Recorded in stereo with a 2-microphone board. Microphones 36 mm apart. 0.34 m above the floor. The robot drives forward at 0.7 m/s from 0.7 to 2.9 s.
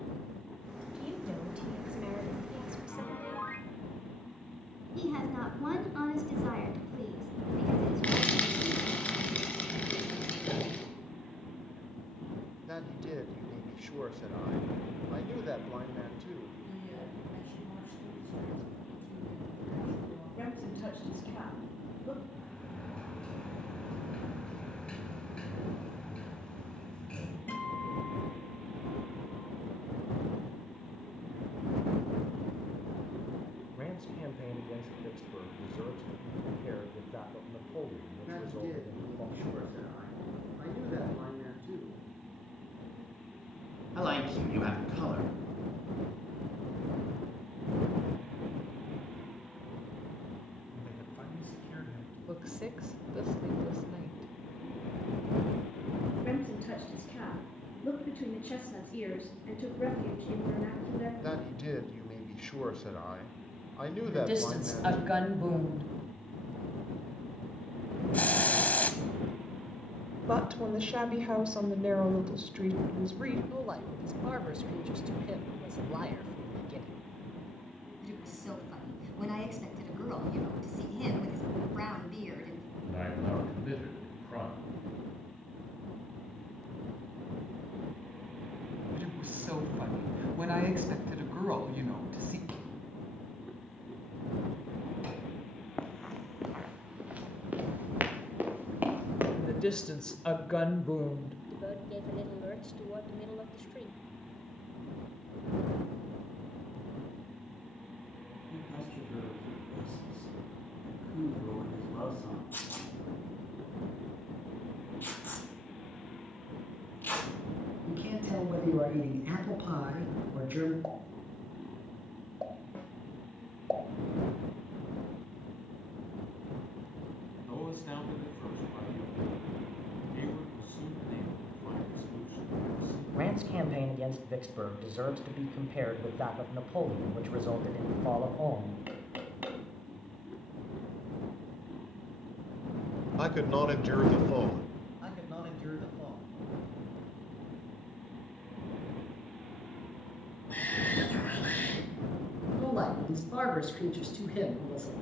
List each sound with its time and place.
0.9 s a woman speaking: 25° right (ahead or behind), 1.7 m
2.9 s a piano: 55° left (ahead or behind), 0.8 m
5.0 s a woman speaking: 10° right (ahead or behind), 3 m
8.0 s frying: 35° left (ahead or behind), 3.5 m
12.7 s a man speaking: 5° right (ahead or behind), 1.2 m
16.6 s a woman speaking: 60° left (ahead or behind), 7 m
20.4 s a woman speaking: 50° left (ahead or behind), 7 m
22.3 s a sliding door: 30° left (ahead or behind), 7 m
27.5 s a guitar: 60° left (ahead or behind), 8 m
33.8 s a man speaking: 20° left (ahead or behind), 1.2 m
38.3 s a man speaking: 60° right (ahead or behind), 4.5 m
44.0 s a man speaking: 10° right (ahead or behind), 4 m
50.7 s a man speaking: 55° left (ahead or behind), 1.5 m
52.3 s a woman speaking: 20° right (ahead or behind), 1.1 m
56.2 s a woman speaking: 55° left (ahead or behind), 5.5 m
61.2 s a man speaking: 20° left (ahead or behind), 1.4 m
64.0 s a woman speaking: 25° right (ahead or behind), 2.5 m
68.1 s a hiss: 55° left (ahead or behind), 0.9 m
70.3 s a woman speaking: 30° right (ahead or behind), 1.3 m
73.5 s a man speaking: 25° right (ahead or behind), 0.9 m
78.0 s a woman speaking: 5° right (ahead or behind), 3 m
82.9 s a man speaking: 15° left (ahead or behind), 6.5 m
88.9 s a woman speaking: 55° right (ahead or behind), 2 m
92.5 s a rattle: 50° right (ahead or behind), 3.5 m
95.8 s running footsteps: 35° left (ahead or behind), 1.1 m; by 99.3 s 65° right (ahead or behind), 4 m
99.4 s a woman speaking: 25° left (ahead or behind), 0.9 m
101.5 s a woman speaking: 20° left (ahead or behind), 1.1 m
108.5 s a man speaking: 30° left (ahead or behind), 4.5 m
112.5 s tearing paper: 65° left (ahead or behind), 7 m
117.9 s a man speaking: 65° right (ahead or behind), 3.5 m
120.8 s a pop: 25° right (ahead or behind), 1.3 m
122.8 s a snare drum: 45° left (ahead or behind), 4 m
127.5 s a man speaking: 60° left (ahead or behind), 2.5 m
133.2 s a man speaking: 40° right (ahead or behind), 1.8 m
138.9 s knocking: 60° right (ahead or behind), 2.5 m
143.2 s a man speaking: 5° left (ahead or behind), 0.8 m
145.0 s a man speaking: 30° right (ahead or behind), 1.4 m
150.5 s a shout: 60° left (ahead or behind), 2.5 m
152.6 s a man speaking: 25° left (ahead or behind), 4.5 m